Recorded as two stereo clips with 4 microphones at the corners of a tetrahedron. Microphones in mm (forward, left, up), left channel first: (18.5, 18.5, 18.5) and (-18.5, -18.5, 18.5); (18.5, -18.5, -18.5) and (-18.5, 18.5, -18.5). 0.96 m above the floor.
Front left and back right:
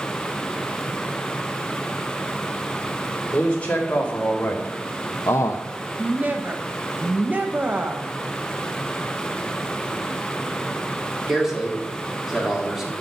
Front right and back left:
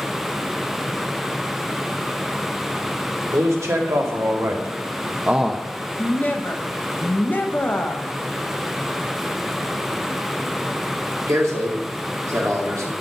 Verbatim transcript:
Those checked off are all right. Ah. Never. Never. Scarcely, said Oliver.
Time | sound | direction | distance
3.3 | a man speaking | 115° left | 2 m
6.0 | a woman speaking | 85° right | 0.8 m
11.3 | a man speaking | 140° left | 2.5 m